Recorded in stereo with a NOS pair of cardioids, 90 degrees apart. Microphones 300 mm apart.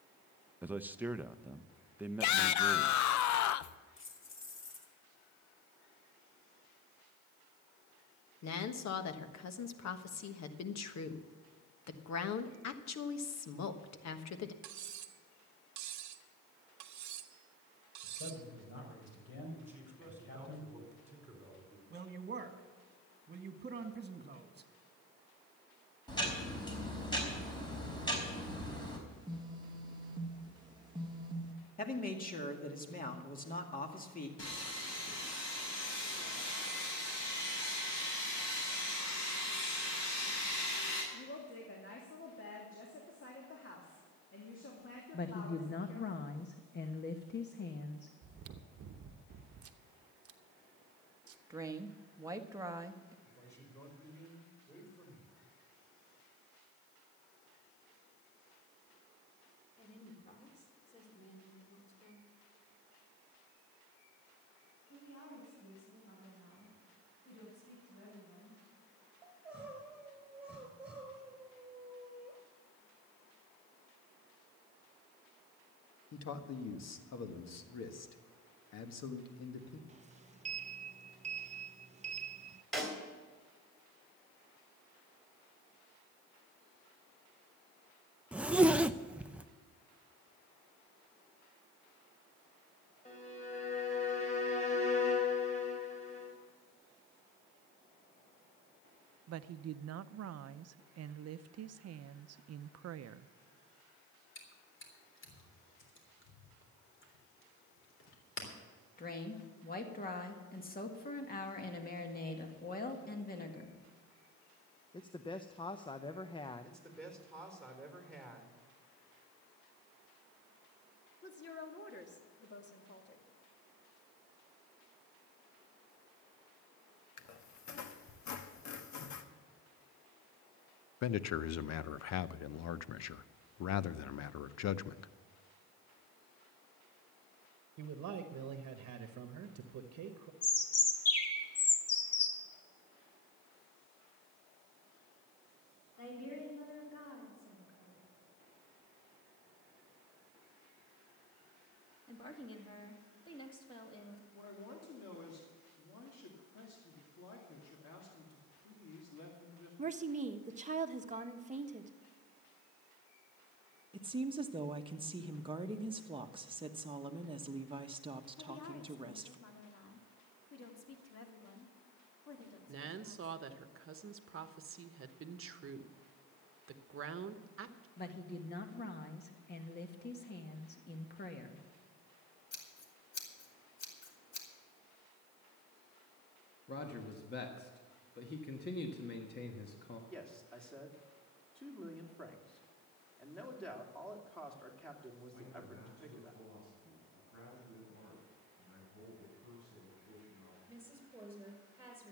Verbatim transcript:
As I stared at them, they met my gaze. Nan saw that her cousin's prophecy had been true. The ground actually smoked after the dance. The subject was not raised again. She expressed Calvin for Tinkerbell. Well, you were. Will you put on prison clothes? Having made sure that his mount was not off his feet, you will dig a nice little bed just at the side of the house, and you shall plant your flowers. But he did not rise and lift his hands. Drain, wipe dry. If I should not be there, wait for me. And in the promise, says the man who wants to. We always use me on and on. We don't speak to everyone. He taught the use of a loose wrist, absolute independence. But he did not rise and lift his hands in prayer. Drain, wipe dry, and soak for an hour in a marinade of oil and vinegar. It's the best toss I've ever had. It's the best toss I've ever had. What's your own orders? The bosun faltered. Expenditure is a matter of habit in large measure, rather than a matter of judgment. He would like Millie had had it from her to put cake. Liberian Mother of God, said McCarty. Embarking in her, they next fell in. What I want to know is, why should Preston Flycatcher ask him to please let him live? Mercy me, the child has gone and fainted. It seems as though I can see him guarding his flocks, said Solomon as Levi stopped talking to rest. We don't speak to everyone. Nan saw that her cousin's prophecy had been true. The ground act. But he did not rise and lift his hands in prayer. Roger was vexed, but he continued to maintain his calm. Yes, I said, two million francs. And no doubt all it cost our captain was the effort to pick it up. Missus Poyser has her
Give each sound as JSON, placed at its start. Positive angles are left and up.
{"t": 0.6, "sound": "a man speaking", "azimuth_deg": -5, "distance_m": 0.7}
{"t": 2.2, "sound": "a shout", "azimuth_deg": 70, "distance_m": 0.6}
{"t": 4.0, "sound": "keys jangling", "azimuth_deg": 40, "distance_m": 1.8}
{"t": 8.4, "sound": "a woman speaking", "azimuth_deg": 60, "distance_m": 1.3}
{"t": 14.6, "sound": "cutlery clinking", "azimuth_deg": -70, "distance_m": 0.9}
{"t": 18.0, "sound": "a man speaking", "azimuth_deg": 40, "distance_m": 5.0}
{"t": 19.6, "sound": "a man speaking", "azimuth_deg": -5, "distance_m": 4.5}
{"t": 21.9, "sound": "a woman speaking", "azimuth_deg": -35, "distance_m": 1.7}
{"t": 26.1, "sound": "ticking", "azimuth_deg": 15, "distance_m": 4.0}
{"t": 29.1, "sound": "a phone buzzing", "azimuth_deg": -15, "distance_m": 1.4}
{"t": 31.8, "sound": "a man speaking", "azimuth_deg": 30, "distance_m": 2.0}
{"t": 34.4, "sound": "sawing", "azimuth_deg": 45, "distance_m": 7.5}
{"t": 41.1, "sound": "a woman speaking", "azimuth_deg": 40, "distance_m": 2.5}
{"t": 45.1, "sound": "a woman speaking", "azimuth_deg": 35, "distance_m": 1.0}
{"t": 48.2, "sound": "chewing", "azimuth_deg": -50, "distance_m": 1.0}
{"t": 51.5, "sound": "a woman speaking", "azimuth_deg": -10, "distance_m": 1.1}
{"t": 53.2, "sound": "a man speaking", "azimuth_deg": 10, "distance_m": 4.5}
{"t": 59.8, "sound": "a woman speaking", "azimuth_deg": 25, "distance_m": 4.0}
{"t": 64.9, "sound": "a woman speaking", "azimuth_deg": 35, "distance_m": 7.5}
{"t": 69.2, "sound": "crying", "azimuth_deg": -5, "distance_m": 3.5}
{"t": 76.1, "sound": "a man speaking", "azimuth_deg": 60, "distance_m": 1.6}
{"t": 79.9, "sound": "a sliding door", "azimuth_deg": -25, "distance_m": 0.6}
{"t": 82.7, "sound": "a snare drum", "azimuth_deg": 0, "distance_m": 3.5}
{"t": 88.3, "sound": "a zipper", "azimuth_deg": -5, "distance_m": 0.5}
{"t": 93.0, "sound": "a violin", "azimuth_deg": 25, "distance_m": 4.0}
{"t": 99.3, "sound": "a woman speaking", "azimuth_deg": -55, "distance_m": 0.6}
{"t": 104.3, "sound": "chewing", "azimuth_deg": 40, "distance_m": 3.5}
{"t": 109.0, "sound": "a woman speaking", "azimuth_deg": 30, "distance_m": 2.0}
{"t": 114.9, "sound": "a man speaking", "azimuth_deg": 15, "distance_m": 0.7}
{"t": 116.6, "sound": "a man speaking", "azimuth_deg": 5, "distance_m": 4.0}
{"t": 121.2, "sound": "a woman speaking", "azimuth_deg": 35, "distance_m": 2.0}
{"t": 127.2, "sound": "a squeak", "azimuth_deg": 70, "distance_m": 1.2}
{"t": 131.0, "sound": "a man speaking", "azimuth_deg": 60, "distance_m": 0.6}
{"t": 137.8, "sound": "a man speaking", "azimuth_deg": -65, "distance_m": 1.0}
{"t": 140.4, "sound": "a bird", "azimuth_deg": 50, "distance_m": 1.7}
{"t": 146.0, "sound": "a woman speaking", "azimuth_deg": 60, "distance_m": 3.5}
{"t": 152.1, "sound": "a woman speaking", "azimuth_deg": 20, "distance_m": 3.0}
{"t": 154.3, "sound": "a man speaking", "azimuth_deg": 55, "distance_m": 2.5}
{"t": 159.8, "sound": "a woman speaking", "azimuth_deg": -25, "distance_m": 1.2}
{"t": 163.9, "sound": "a woman speaking", "azimuth_deg": -15, "distance_m": 1.2}
{"t": 168.4, "sound": "a woman speaking", "azimuth_deg": 55, "distance_m": 2.5}
{"t": 172.7, "sound": "a woman speaking", "azimuth_deg": -45, "distance_m": 1.1}
{"t": 178.0, "sound": "a woman speaking", "azimuth_deg": 35, "distance_m": 1.8}
{"t": 182.5, "sound": "scissors", "azimuth_deg": 55, "distance_m": 2.5}
{"t": 186.7, "sound": "a man speaking", "azimuth_deg": 35, "distance_m": 1.5}
{"t": 190.1, "sound": "a man speaking", "azimuth_deg": 5, "distance_m": 2.5}
{"t": 195.3, "sound": "a man speaking", "azimuth_deg": 50, "distance_m": 5.5}
{"t": 200.7, "sound": "a woman speaking", "azimuth_deg": -10, "distance_m": 6.0}